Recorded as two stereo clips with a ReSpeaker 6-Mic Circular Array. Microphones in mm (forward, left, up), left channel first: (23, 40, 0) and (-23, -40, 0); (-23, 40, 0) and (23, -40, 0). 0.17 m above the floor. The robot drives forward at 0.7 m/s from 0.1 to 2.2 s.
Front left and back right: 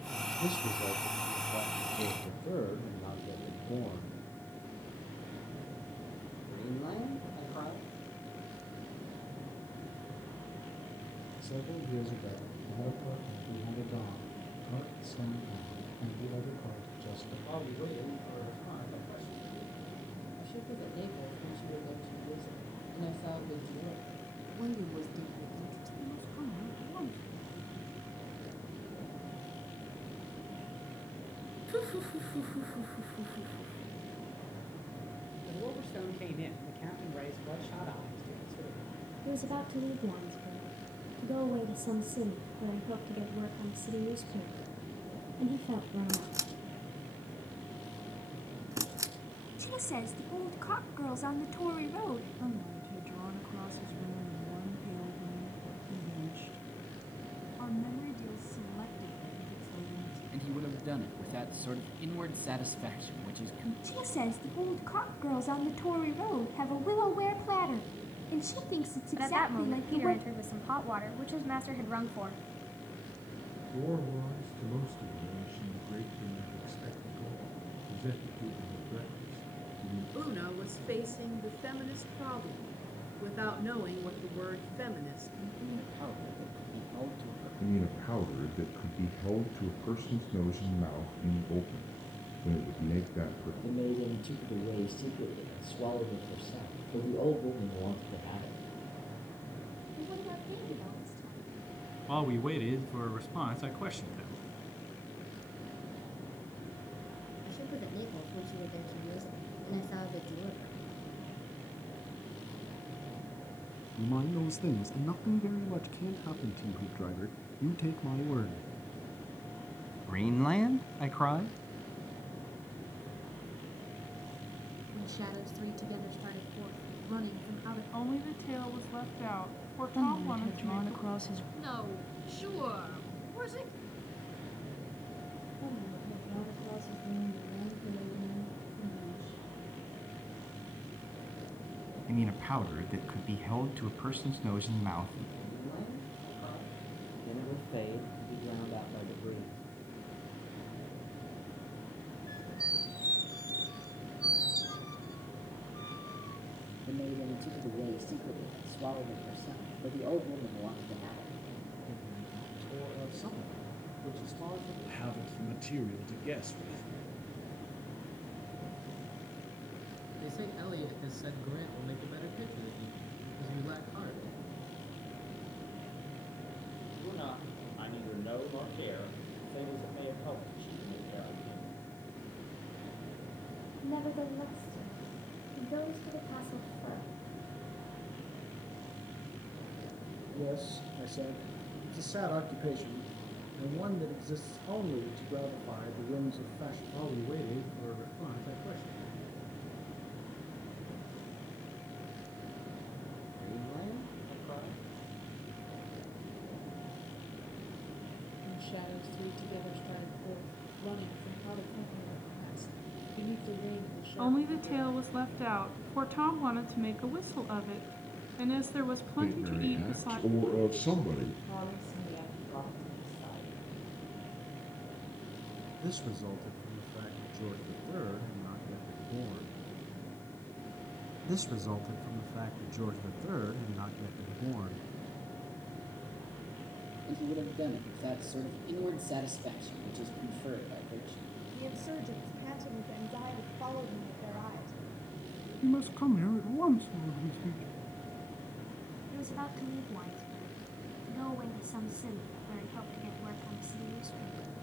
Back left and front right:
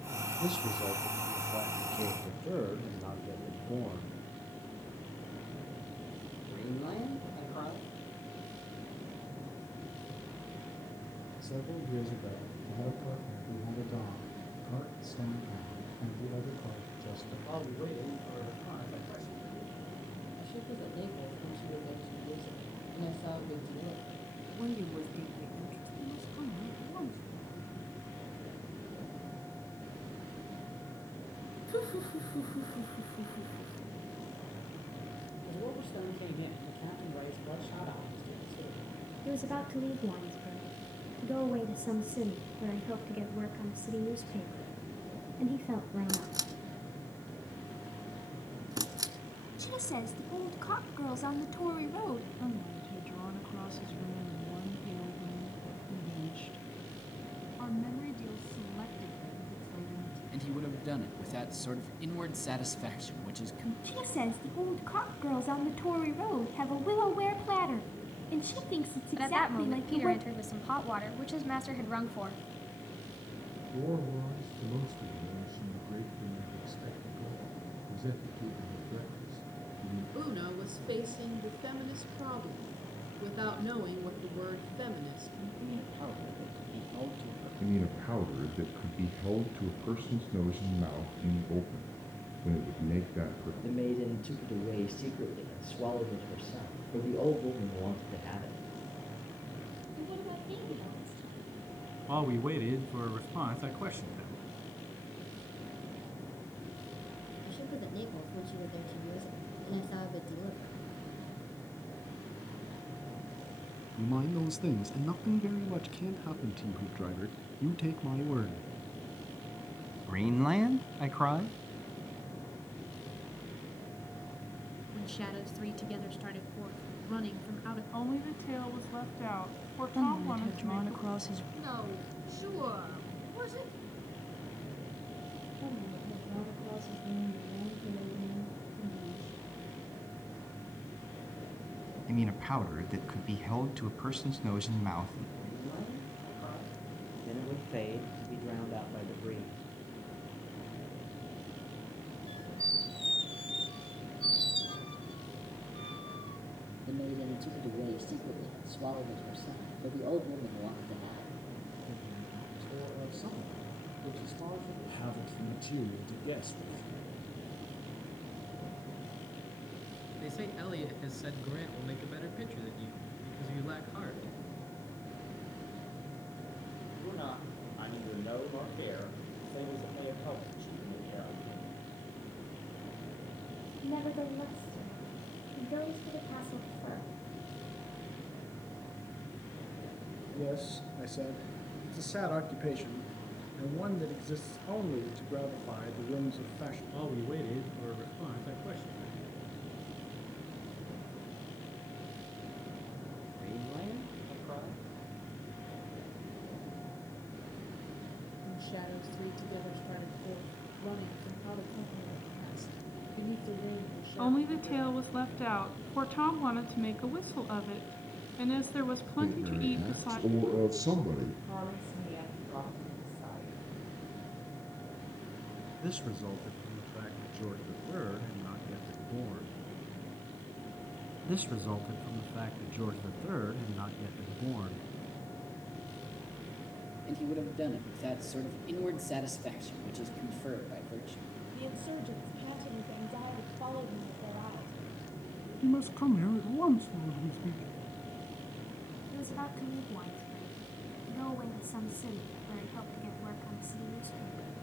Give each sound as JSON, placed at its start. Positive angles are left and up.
{"t": 0.4, "sound": "a man speaking", "azimuth_deg": 25, "distance_m": 5.0}
{"t": 6.5, "sound": "a man speaking", "azimuth_deg": 95, "distance_m": 8.0}
{"t": 11.4, "sound": "a man speaking", "azimuth_deg": 75, "distance_m": 7.0}
{"t": 17.4, "sound": "a man speaking", "azimuth_deg": 70, "distance_m": 8.0}
{"t": 20.4, "sound": "a woman speaking", "azimuth_deg": 85, "distance_m": 5.5}
{"t": 24.5, "sound": "a woman speaking", "azimuth_deg": -120, "distance_m": 1.8}
{"t": 26.0, "sound": "a man speaking", "azimuth_deg": 105, "distance_m": 1.5}
{"t": 31.7, "sound": "laughter", "azimuth_deg": 155, "distance_m": 3.0}
{"t": 35.5, "sound": "a man speaking", "azimuth_deg": 140, "distance_m": 4.5}
{"t": 39.2, "sound": "a woman speaking", "azimuth_deg": -135, "distance_m": 3.0}
{"t": 46.1, "sound": "a camera shutter", "azimuth_deg": -85, "distance_m": 1.4}
{"t": 49.6, "sound": "a woman speaking", "azimuth_deg": 100, "distance_m": 1.3}
{"t": 52.4, "sound": "a woman speaking", "azimuth_deg": -170, "distance_m": 1.5}
{"t": 57.6, "sound": "a woman speaking", "azimuth_deg": 55, "distance_m": 1.1}
{"t": 60.3, "sound": "a man speaking", "azimuth_deg": -155, "distance_m": 1.0}
{"t": 63.8, "sound": "a woman speaking", "azimuth_deg": 65, "distance_m": 1.2}
{"t": 69.2, "sound": "a woman speaking", "azimuth_deg": -150, "distance_m": 1.1}
{"t": 73.7, "sound": "a man speaking", "azimuth_deg": -65, "distance_m": 2.5}
{"t": 80.1, "sound": "a woman speaking", "azimuth_deg": -60, "distance_m": 2.5}
{"t": 85.6, "sound": "a man speaking", "azimuth_deg": -85, "distance_m": 4.5}
{"t": 87.6, "sound": "a man speaking", "azimuth_deg": 10, "distance_m": 2.5}
{"t": 93.6, "sound": "a man speaking", "azimuth_deg": 45, "distance_m": 4.0}
{"t": 100.0, "sound": "a woman speaking", "azimuth_deg": -65, "distance_m": 4.5}
{"t": 102.1, "sound": "a man speaking", "azimuth_deg": -35, "distance_m": 1.5}
{"t": 107.5, "sound": "a woman speaking", "azimuth_deg": 100, "distance_m": 2.5}
{"t": 114.0, "sound": "a man speaking", "azimuth_deg": 20, "distance_m": 1.2}
{"t": 120.1, "sound": "a man speaking", "azimuth_deg": 0, "distance_m": 1.0}
{"t": 124.9, "sound": "a woman speaking", "azimuth_deg": -155, "distance_m": 1.6}
{"t": 127.9, "sound": "a woman speaking", "azimuth_deg": 85, "distance_m": 1.4}
{"t": 129.9, "sound": "a woman speaking", "azimuth_deg": 5, "distance_m": 1.1}
{"t": 131.6, "sound": "a woman speaking", "azimuth_deg": -30, "distance_m": 1.5}
{"t": 135.6, "sound": "a woman speaking", "azimuth_deg": 10, "distance_m": 5.0}
{"t": 142.1, "sound": "a man speaking", "azimuth_deg": -125, "distance_m": 1.6}
{"t": 145.3, "sound": "a man speaking", "azimuth_deg": 70, "distance_m": 8.0}
{"t": 147.2, "sound": "a man speaking", "azimuth_deg": 40, "distance_m": 3.5}
{"t": 152.3, "sound": "a squeak", "azimuth_deg": 110, "distance_m": 1.0}
{"t": 156.9, "sound": "a man speaking", "azimuth_deg": -55, "distance_m": 6.5}
{"t": 161.9, "sound": "a man speaking", "azimuth_deg": -50, "distance_m": 5.0}
{"t": 164.8, "sound": "a man speaking", "azimuth_deg": 135, "distance_m": 3.0}
{"t": 170.2, "sound": "a man speaking", "azimuth_deg": -150, "distance_m": 2.5}
{"t": 177.0, "sound": "a man speaking", "azimuth_deg": 80, "distance_m": 5.0}
{"t": 183.8, "sound": "a woman speaking", "azimuth_deg": 90, "distance_m": 8.5}
{"t": 190.3, "sound": "a man speaking", "azimuth_deg": -155, "distance_m": 3.0}
{"t": 196.9, "sound": "a man speaking", "azimuth_deg": 25, "distance_m": 1.9}
{"t": 203.3, "sound": "a man speaking", "azimuth_deg": 15, "distance_m": 5.5}
{"t": 208.4, "sound": "a woman speaking", "azimuth_deg": 80, "distance_m": 4.0}
{"t": 214.2, "sound": "a woman speaking", "azimuth_deg": -175, "distance_m": 1.6}
{"t": 219.2, "sound": "a man speaking", "azimuth_deg": -15, "distance_m": 3.0}
{"t": 221.4, "sound": "a woman speaking", "azimuth_deg": 25, "distance_m": 6.0}
{"t": 225.8, "sound": "a man speaking", "azimuth_deg": -135, "distance_m": 1.8}
{"t": 231.3, "sound": "a man speaking", "azimuth_deg": -120, "distance_m": 1.2}
{"t": 237.1, "sound": "a man speaking", "azimuth_deg": -150, "distance_m": 5.0}
{"t": 241.6, "sound": "a woman speaking", "azimuth_deg": -70, "distance_m": 3.5}
{"t": 245.6, "sound": "a man speaking", "azimuth_deg": 95, "distance_m": 1.1}
{"t": 249.1, "sound": "a woman speaking", "azimuth_deg": 170, "distance_m": 1.8}